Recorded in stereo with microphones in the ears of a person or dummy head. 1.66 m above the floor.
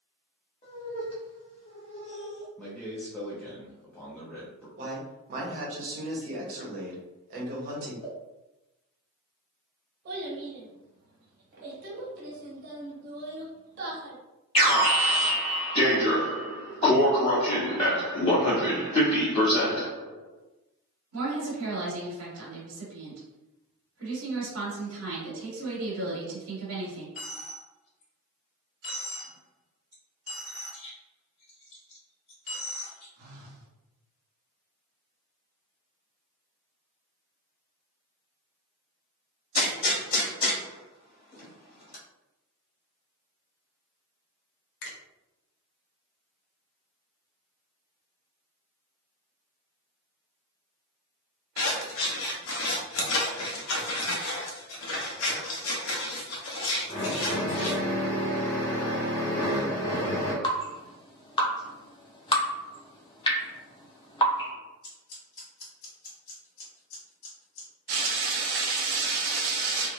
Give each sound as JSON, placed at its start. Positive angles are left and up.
{"t": 0.6, "sound": "laughter", "side_deg": 35, "distance_m": 1.1}
{"t": 2.6, "sound": "a man speaking", "side_deg": 5, "distance_m": 0.5}
{"t": 4.8, "sound": "a man speaking", "side_deg": -45, "distance_m": 1.1}
{"t": 8.0, "sound": "a pop", "side_deg": 70, "distance_m": 1.0}
{"t": 10.1, "sound": "a child speaking", "side_deg": -55, "distance_m": 1.2}
{"t": 14.6, "sound": "an alarm", "side_deg": 25, "distance_m": 0.9}
{"t": 21.1, "sound": "a woman speaking", "side_deg": -80, "distance_m": 1.4}
{"t": 27.1, "sound": "a dropped coin", "side_deg": 40, "distance_m": 1.9}
{"t": 33.2, "sound": "a phone buzzing", "side_deg": -55, "distance_m": 0.9}
{"t": 39.5, "sound": "a gunshot", "side_deg": 55, "distance_m": 1.7}
{"t": 44.8, "sound": "a finger snap", "side_deg": 60, "distance_m": 0.9}
{"t": 51.6, "sound": "scissors", "side_deg": 65, "distance_m": 0.7}
{"t": 56.9, "sound": "a drill", "side_deg": 20, "distance_m": 1.4}
{"t": 60.4, "sound": "dripping", "side_deg": 25, "distance_m": 0.6}
{"t": 64.8, "sound": "scissors", "side_deg": 65, "distance_m": 1.9}
{"t": 67.9, "sound": "frying", "side_deg": -70, "distance_m": 0.9}